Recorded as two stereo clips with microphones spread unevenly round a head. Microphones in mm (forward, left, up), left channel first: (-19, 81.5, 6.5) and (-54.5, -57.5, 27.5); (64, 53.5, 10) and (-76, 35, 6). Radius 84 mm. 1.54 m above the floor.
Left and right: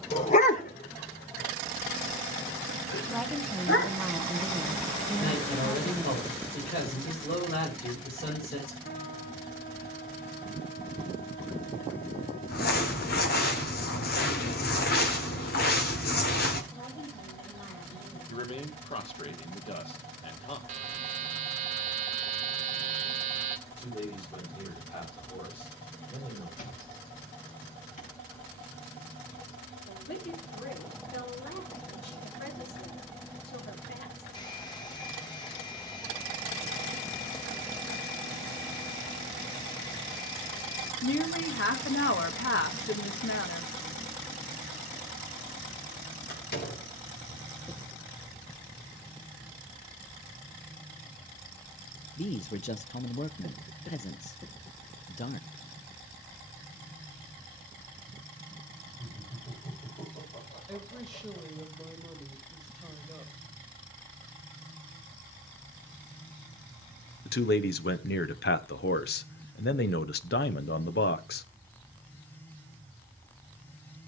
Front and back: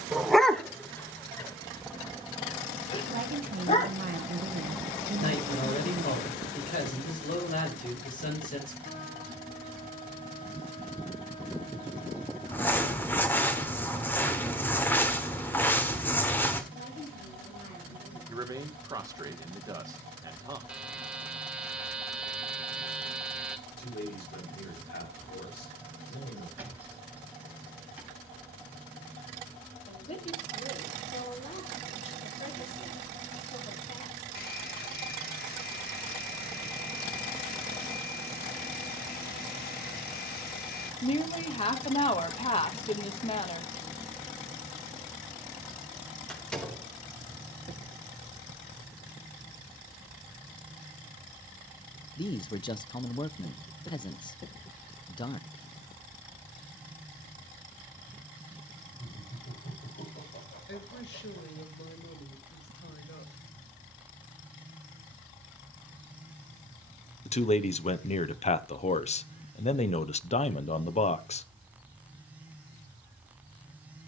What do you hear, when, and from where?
0.1 s a dog barking: 105° left, 1.4 m; by 3.9 s 50° left, 3 m
3.1 s a woman speaking: 165° left, 1.6 m
5.2 s a man speaking: 35° left, 7 m
8.8 s a trumpet: 35° left, 5.5 m
12.5 s crumpling: 80° left, 1.9 m
16.7 s a woman speaking: 10° left, 8.5 m
18.3 s a man speaking: 120° left, 2 m
20.7 s a buzzer: 90° right, 1.1 m
23.7 s a man speaking: 15° left, 8 m
26.6 s a thud: 110° left, 4.5 m
29.9 s a woman speaking: 50° left, 5.5 m
34.4 s a hair dryer: 5° left, 1.3 m
41.0 s a woman speaking: 55° left, 1.7 m
46.3 s a door slam: 90° left, 4.5 m
52.2 s a man speaking: 40° left, 0.5 m
59.0 s laughter: 20° left, 8 m
60.7 s a woman speaking: 15° right, 2 m
67.2 s a man speaking: 50° left, 0.9 m